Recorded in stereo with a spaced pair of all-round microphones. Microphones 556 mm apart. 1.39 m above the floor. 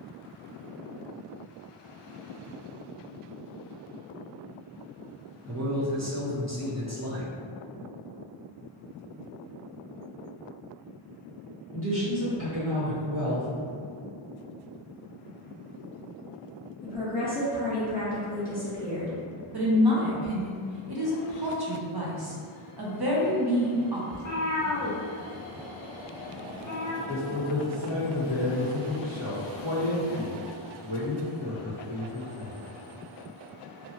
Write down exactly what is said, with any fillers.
The world has seldom seen its like. Conditions of economic wealth. The Progressive Party practically disappeared. But in my opinion, it is a paltry device, a very mean option. This will look secondary to himself, quiet, waiting for her favorite.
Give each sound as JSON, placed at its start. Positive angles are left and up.
{"t": 5.5, "sound": "a man speaking", "side_deg": -30, "distance_m": 0.7}
{"t": 11.7, "sound": "a woman speaking", "side_deg": -25, "distance_m": 1.8}
{"t": 16.8, "sound": "a woman speaking", "side_deg": 15, "distance_m": 1.6}
{"t": 19.5, "sound": "a woman speaking", "side_deg": -45, "distance_m": 0.8}
{"t": 24.1, "sound": "a cat meowing", "side_deg": 30, "distance_m": 0.7}
{"t": 27.1, "sound": "a man speaking", "side_deg": -50, "distance_m": 1.8}